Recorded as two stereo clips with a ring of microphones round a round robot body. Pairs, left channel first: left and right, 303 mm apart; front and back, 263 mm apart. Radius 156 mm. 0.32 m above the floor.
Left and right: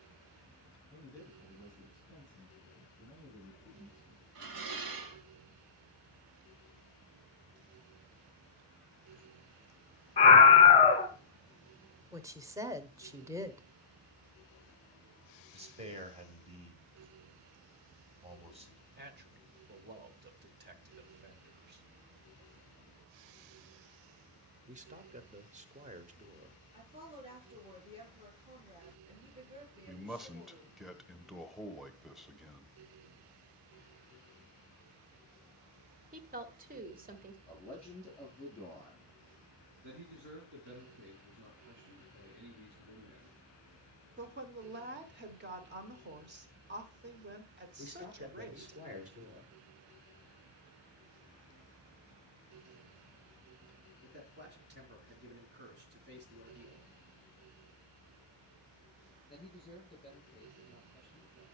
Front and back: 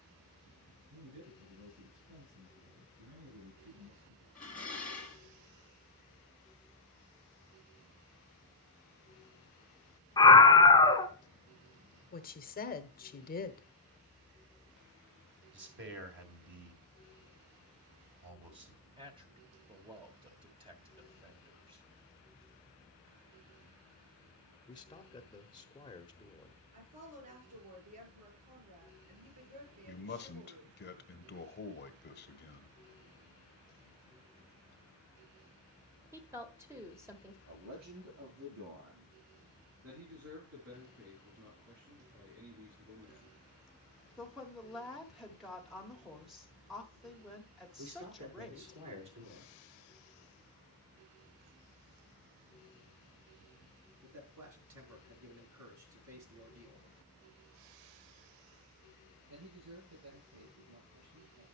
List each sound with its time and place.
0.9 s a man speaking: 170° left, 5.5 m
4.3 s dishes clattering: 85° right, 1.9 m
10.2 s a scream: 55° left, 1.3 m
12.1 s a woman speaking: 15° right, 1.0 m
15.5 s a man speaking: 155° right, 2 m
19.0 s a man speaking: 120° right, 1.7 m
24.7 s a man speaking: 55° right, 1.0 m
26.7 s a woman speaking: 165° right, 5 m
29.9 s a man speaking: straight ahead, 1.2 m
36.1 s a woman speaking: 110° right, 1.2 m
37.5 s a man speaking: 160° left, 7.5 m
39.8 s a man speaking: 140° right, 3 m
44.2 s a woman speaking: 90° right, 1.7 m
47.8 s a man speaking: 155° right, 6.5 m
54.0 s a man speaking: 145° right, 3.5 m
59.3 s a man speaking: 160° left, 7.5 m